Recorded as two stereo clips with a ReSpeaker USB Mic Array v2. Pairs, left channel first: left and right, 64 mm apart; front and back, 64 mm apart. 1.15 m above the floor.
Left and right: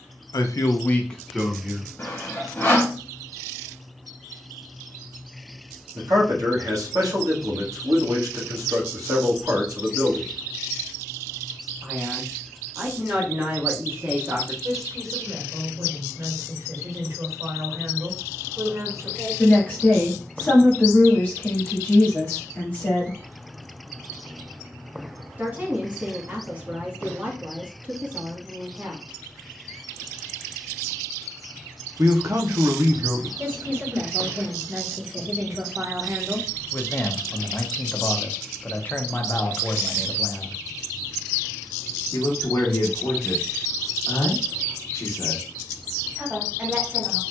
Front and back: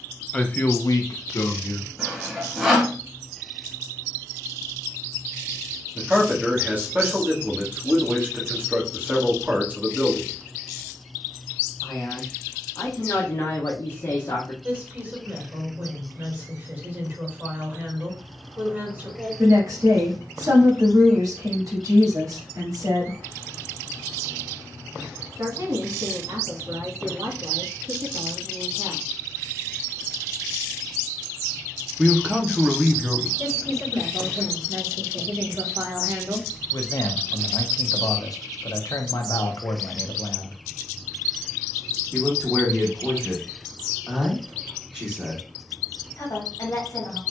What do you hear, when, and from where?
0.3 s a man speaking: 80° left, 0.6 m; by 1.9 s 10° right, 1.3 m
2.0 s sawing: 100° left, 1.1 m
6.0 s a man speaking: 115° right, 1.2 m
11.8 s a man speaking: 30° right, 1.0 m
14.6 s a woman speaking: 125° right, 1.9 m
19.4 s a woman speaking: 155° left, 1.4 m
25.4 s a woman speaking: 155° right, 1.4 m
32.0 s a man speaking: 100° right, 0.6 m
33.4 s a woman speaking: 145° right, 1.3 m
36.7 s a man speaking: 30° left, 0.6 m
42.1 s a man speaking: 90° left, 0.9 m
46.2 s a woman speaking: 25° right, 1.5 m